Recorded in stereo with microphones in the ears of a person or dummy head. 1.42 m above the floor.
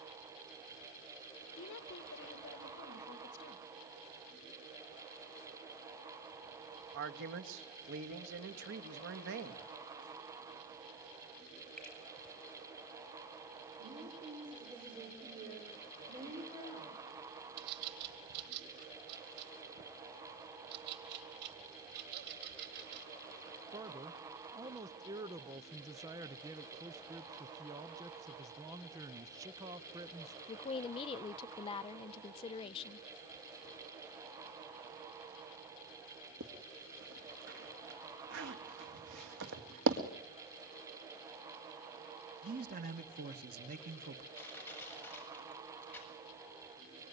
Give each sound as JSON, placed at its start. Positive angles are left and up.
{"t": 1.6, "sound": "a woman speaking", "side_deg": 65, "distance_m": 1.5}
{"t": 6.9, "sound": "a man speaking", "side_deg": -65, "distance_m": 1.8}
{"t": 11.8, "sound": "a finger snap", "side_deg": 5, "distance_m": 9.0}
{"t": 13.8, "sound": "a woman speaking", "side_deg": -35, "distance_m": 6.5}
{"t": 17.6, "sound": "a bird", "side_deg": -55, "distance_m": 2.0}
{"t": 23.7, "sound": "a man speaking", "side_deg": -20, "distance_m": 0.8}
{"t": 30.5, "sound": "a woman speaking", "side_deg": 25, "distance_m": 0.6}
{"t": 36.4, "sound": "a zipper", "side_deg": -65, "distance_m": 2.5}
{"t": 42.4, "sound": "a man speaking", "side_deg": -50, "distance_m": 1.4}
{"t": 44.4, "sound": "crushing", "side_deg": 10, "distance_m": 7.5}